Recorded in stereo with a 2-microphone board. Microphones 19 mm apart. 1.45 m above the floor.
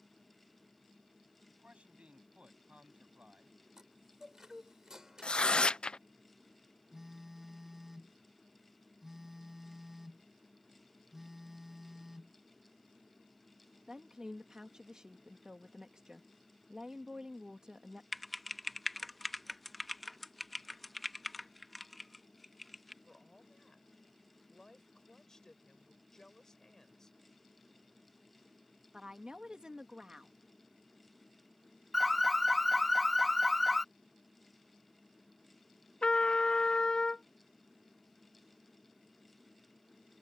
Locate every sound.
1.5 s a man speaking: 90° right; by 3.6 s 80° right
3.8 s a chime: 25° right (ahead or behind)
5.2 s tearing paper: 50° left (ahead or behind)
6.9 s a phone buzzing: 20° right (ahead or behind)
13.9 s a woman speaking: 45° right (ahead or behind)
18.1 s typing on a keyboard: centre (ahead or behind)
23.0 s a woman speaking: 20° left (ahead or behind)
28.9 s a woman speaking: 35° right (ahead or behind)
31.9 s an alarm: 10° right (ahead or behind)
36.0 s a trumpet: 50° left (ahead or behind)